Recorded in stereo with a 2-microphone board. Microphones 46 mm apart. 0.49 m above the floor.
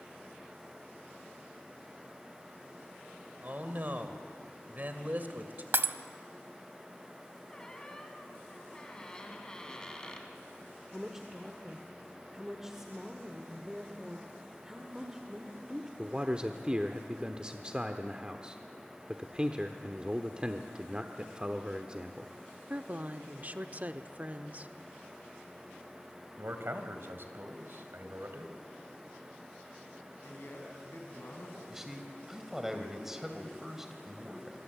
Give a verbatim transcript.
Oh no, Van Lisquid. How much darker, how much smaller, and therefore how much more beautiful. The waters of fear had begun to subside in the house, but the painter and his old attendant did not yet follow her example. We're blind and short-sighted friends. More counters, I suppose. I know what it is. You see, I thought I would get settled first in Morgan.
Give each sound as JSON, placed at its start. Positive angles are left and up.
{"t": 3.4, "sound": "a man speaking", "side_deg": -40, "distance_m": 2.0}
{"t": 5.7, "sound": "breaking glass", "side_deg": -55, "distance_m": 0.9}
{"t": 7.5, "sound": "a squeak", "side_deg": 15, "distance_m": 2.5}
{"t": 10.9, "sound": "a woman speaking", "side_deg": -10, "distance_m": 1.6}
{"t": 16.0, "sound": "a man speaking", "side_deg": -20, "distance_m": 1.0}
{"t": 22.7, "sound": "a woman speaking", "side_deg": -40, "distance_m": 0.8}
{"t": 26.4, "sound": "a man speaking", "side_deg": -60, "distance_m": 2.5}
{"t": 30.2, "sound": "a man speaking", "side_deg": 55, "distance_m": 4.0}
{"t": 31.7, "sound": "a man speaking", "side_deg": -10, "distance_m": 3.0}